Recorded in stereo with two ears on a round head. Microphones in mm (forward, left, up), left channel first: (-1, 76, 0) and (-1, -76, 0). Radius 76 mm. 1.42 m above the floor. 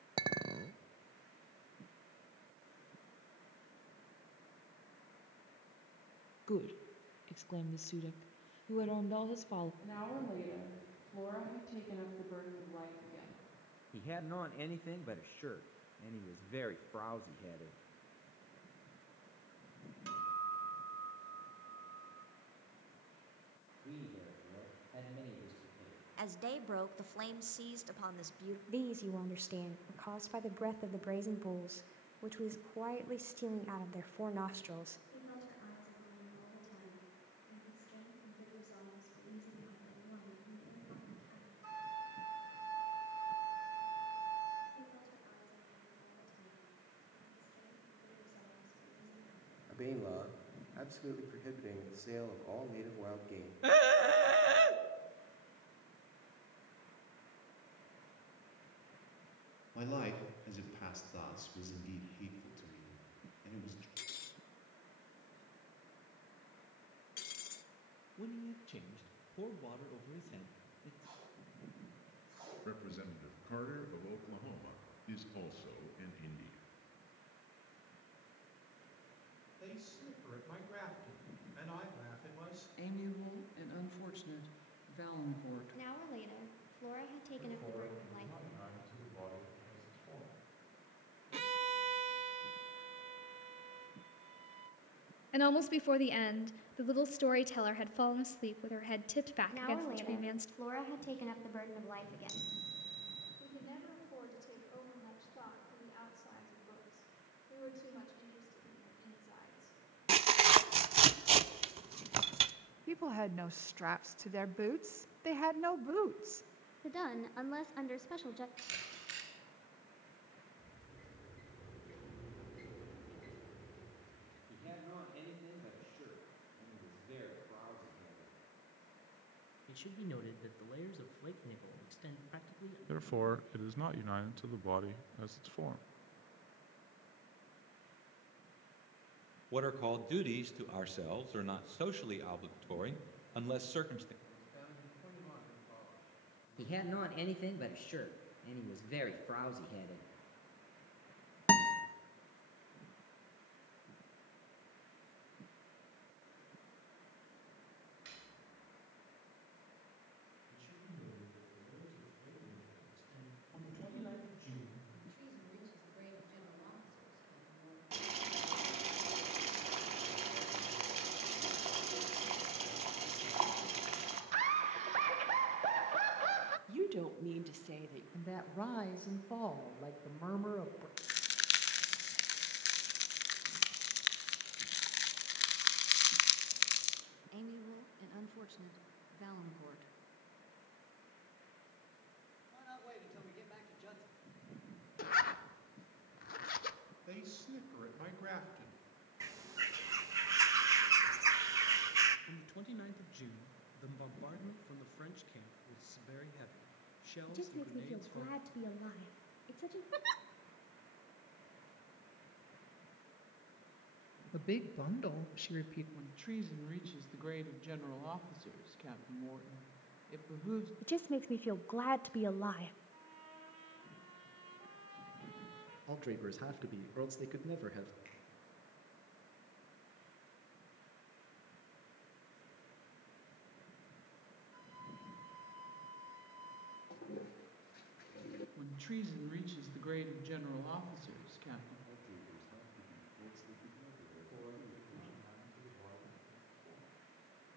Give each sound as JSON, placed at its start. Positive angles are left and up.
{"t": 0.2, "sound": "a clink", "side_deg": -25, "distance_m": 0.6}
{"t": 6.5, "sound": "a woman speaking", "side_deg": 40, "distance_m": 0.8}
{"t": 9.8, "sound": "a woman speaking", "side_deg": 20, "distance_m": 3.5}
{"t": 13.9, "sound": "a man speaking", "side_deg": 15, "distance_m": 0.7}
{"t": 20.1, "sound": "a guitar", "side_deg": -75, "distance_m": 2.5}
{"t": 23.8, "sound": "a man speaking", "side_deg": -35, "distance_m": 3.0}
{"t": 26.2, "sound": "a woman speaking", "side_deg": -75, "distance_m": 1.0}
{"t": 28.7, "sound": "a woman speaking", "side_deg": -15, "distance_m": 1.3}
{"t": 35.1, "sound": "a woman speaking", "side_deg": 70, "distance_m": 6.5}
{"t": 41.6, "sound": "a flute", "side_deg": -20, "distance_m": 6.5}
{"t": 44.8, "sound": "a woman speaking", "side_deg": 55, "distance_m": 8.5}
{"t": 49.7, "sound": "a man speaking", "side_deg": -15, "distance_m": 3.0}
{"t": 53.6, "sound": "a scream", "side_deg": -75, "distance_m": 1.5}
{"t": 59.8, "sound": "a man speaking", "side_deg": 50, "distance_m": 3.0}
{"t": 64.0, "sound": "cutlery clinking", "side_deg": 55, "distance_m": 0.9}
{"t": 68.2, "sound": "a man speaking", "side_deg": 40, "distance_m": 1.5}
{"t": 71.0, "sound": "tape being pulled", "side_deg": -30, "distance_m": 9.5}
{"t": 72.7, "sound": "a man speaking", "side_deg": 60, "distance_m": 2.5}
{"t": 79.6, "sound": "a man speaking", "side_deg": 0, "distance_m": 6.5}
{"t": 82.8, "sound": "a woman speaking", "side_deg": 70, "distance_m": 2.0}
{"t": 85.7, "sound": "a woman speaking", "side_deg": 45, "distance_m": 2.5}
{"t": 87.4, "sound": "a man speaking", "side_deg": 5, "distance_m": 8.5}
{"t": 91.3, "sound": "a violin", "side_deg": -40, "distance_m": 1.2}
{"t": 95.3, "sound": "a woman speaking", "side_deg": 45, "distance_m": 0.7}
{"t": 99.5, "sound": "a woman speaking", "side_deg": 15, "distance_m": 3.0}
{"t": 101.9, "sound": "a chime", "side_deg": 5, "distance_m": 7.0}
{"t": 103.4, "sound": "a woman speaking", "side_deg": 20, "distance_m": 5.5}
{"t": 110.1, "sound": "tearing paper", "side_deg": -35, "distance_m": 0.6}
{"t": 112.9, "sound": "a woman speaking", "side_deg": -15, "distance_m": 0.5}
{"t": 116.8, "sound": "a woman speaking", "side_deg": 5, "distance_m": 0.8}
{"t": 118.6, "sound": "a camera shutter", "side_deg": -80, "distance_m": 3.5}
{"t": 120.6, "sound": "a sliding door", "side_deg": 0, "distance_m": 3.5}
{"t": 124.5, "sound": "a man speaking", "side_deg": -40, "distance_m": 3.0}
{"t": 129.7, "sound": "a man speaking", "side_deg": 75, "distance_m": 1.5}
{"t": 132.9, "sound": "a man speaking", "side_deg": -80, "distance_m": 0.5}
{"t": 139.5, "sound": "a man speaking", "side_deg": -40, "distance_m": 1.4}
{"t": 144.2, "sound": "a man speaking", "side_deg": 20, "distance_m": 8.0}
{"t": 146.6, "sound": "a man speaking", "side_deg": 50, "distance_m": 1.3}
{"t": 151.5, "sound": "a guitar", "side_deg": 10, "distance_m": 1.2}
{"t": 158.1, "sound": "cutlery clinking", "side_deg": -75, "distance_m": 4.5}
{"t": 160.5, "sound": "a man speaking", "side_deg": -85, "distance_m": 8.0}
{"t": 163.5, "sound": "a man speaking", "side_deg": 15, "distance_m": 8.5}
{"t": 164.9, "sound": "a woman speaking", "side_deg": -55, "distance_m": 6.5}
{"t": 167.9, "sound": "boiling", "side_deg": -40, "distance_m": 2.5}
{"t": 174.3, "sound": "laughter", "side_deg": -40, "distance_m": 0.7}
{"t": 176.7, "sound": "a woman speaking", "side_deg": -40, "distance_m": 1.4}
{"t": 178.1, "sound": "a woman speaking", "side_deg": 10, "distance_m": 2.0}
{"t": 181.0, "sound": "a crack", "side_deg": 70, "distance_m": 0.8}
{"t": 187.3, "sound": "a woman speaking", "side_deg": -80, "distance_m": 1.6}
{"t": 192.5, "sound": "a man speaking", "side_deg": 5, "distance_m": 5.0}
{"t": 195.0, "sound": "a zipper", "side_deg": 55, "distance_m": 0.8}
{"t": 197.1, "sound": "a man speaking", "side_deg": -55, "distance_m": 3.0}
{"t": 199.2, "sound": "a bird", "side_deg": -20, "distance_m": 0.9}
{"t": 202.3, "sound": "a man speaking", "side_deg": 75, "distance_m": 1.3}
{"t": 207.3, "sound": "a woman speaking", "side_deg": 60, "distance_m": 1.0}
{"t": 209.9, "sound": "a giggle", "side_deg": -75, "distance_m": 0.5}
{"t": 214.3, "sound": "a woman speaking", "side_deg": 55, "distance_m": 1.2}
{"t": 215.9, "sound": "a woman speaking", "side_deg": -5, "distance_m": 1.8}
{"t": 220.8, "sound": "a woman speaking", "side_deg": 10, "distance_m": 0.7}
{"t": 222.9, "sound": "a trumpet", "side_deg": -35, "distance_m": 5.5}
{"t": 225.9, "sound": "a man speaking", "side_deg": -75, "distance_m": 1.9}
{"t": 228.1, "sound": "a finger snap", "side_deg": -5, "distance_m": 6.5}
{"t": 234.5, "sound": "a flute", "side_deg": -20, "distance_m": 5.5}
{"t": 236.9, "sound": "a toilet flushing", "side_deg": 60, "distance_m": 0.9}
{"t": 238.6, "sound": "a woman speaking", "side_deg": -85, "distance_m": 3.0}
{"t": 241.8, "sound": "a man speaking", "side_deg": -45, "distance_m": 3.5}
{"t": 244.1, "sound": "a man speaking", "side_deg": -40, "distance_m": 3.5}